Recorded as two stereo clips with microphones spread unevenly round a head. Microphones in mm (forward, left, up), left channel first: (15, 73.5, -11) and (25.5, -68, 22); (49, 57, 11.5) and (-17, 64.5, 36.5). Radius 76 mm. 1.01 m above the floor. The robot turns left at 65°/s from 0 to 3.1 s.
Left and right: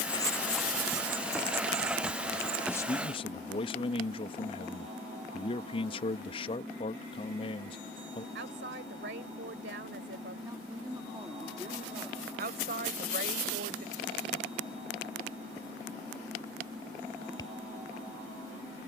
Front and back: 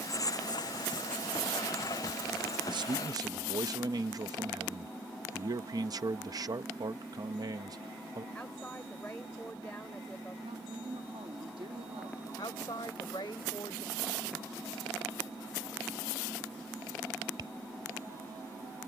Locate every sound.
0.1 s writing: 35° left; by 2.6 s 125° right
2.7 s a man speaking: 165° left; by 8.2 s 140° left
8.3 s a woman speaking: 90° right
10.4 s a woman speaking: 160° right
12.4 s a woman speaking: 65° right
17.4 s tapping: 165° left